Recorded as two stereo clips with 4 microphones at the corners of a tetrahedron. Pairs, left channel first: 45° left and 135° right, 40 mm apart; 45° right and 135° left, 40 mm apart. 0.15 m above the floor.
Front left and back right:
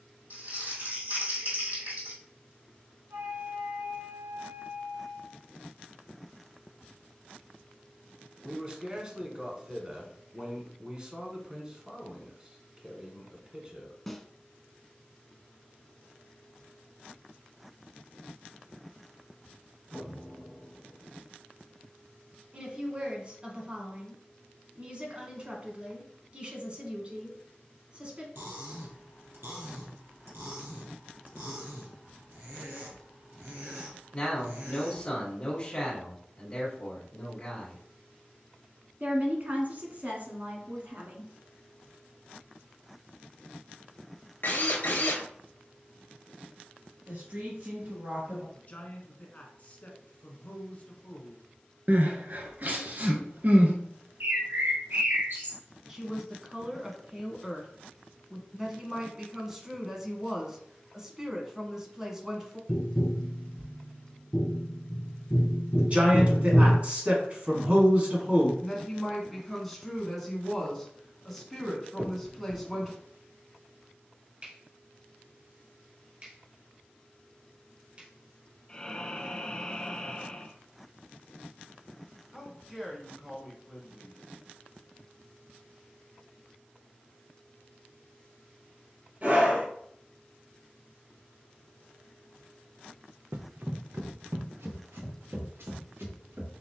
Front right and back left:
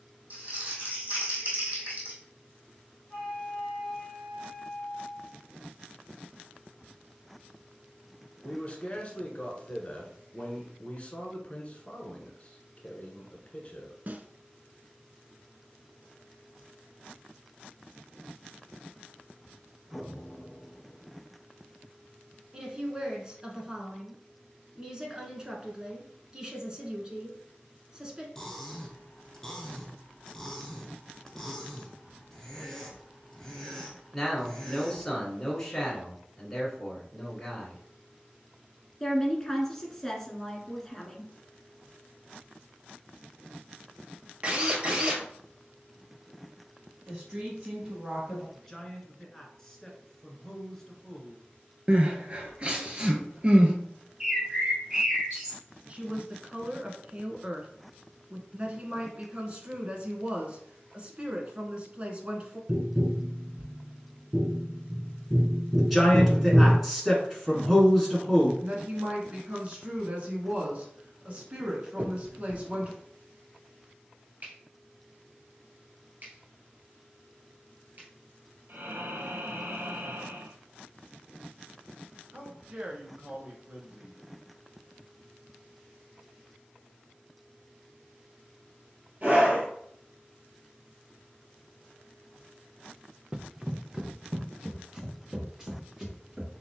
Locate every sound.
0.3 s crumpling: 175° right, 2.5 m
3.1 s a flute: 140° right, 2.5 m
8.4 s a man speaking: 80° right, 1.2 m
14.1 s a snare drum: 125° left, 0.6 m
19.9 s an explosion: 125° right, 2.5 m
22.5 s a woman speaking: 175° right, 1.3 m
28.4 s cutlery clinking: 130° right, 2.5 m
34.1 s a man speaking: 30° left, 1.6 m
39.0 s a woman speaking: 125° right, 1.3 m
44.4 s a drill: 75° left, 1.2 m
47.1 s a woman speaking: 160° right, 2.5 m
48.5 s a man speaking: 25° left, 1.4 m
51.9 s crying: 170° right, 1.2 m
54.2 s a bird: 155° right, 2.5 m
55.9 s a woman speaking: 150° left, 1.1 m
58.5 s a woman speaking: 155° left, 1.1 m
62.7 s tapping: 135° left, 1.1 m
65.8 s a man speaking: 145° right, 1.9 m
68.6 s a woman speaking: 125° left, 1.5 m
72.0 s a finger snap: 170° left, 2.5 m
78.7 s breathing: 115° left, 0.7 m
82.3 s a man speaking: 155° left, 1.4 m
89.2 s a scream: straight behind, 2.5 m
93.3 s running footsteps: 150° right, 0.6 m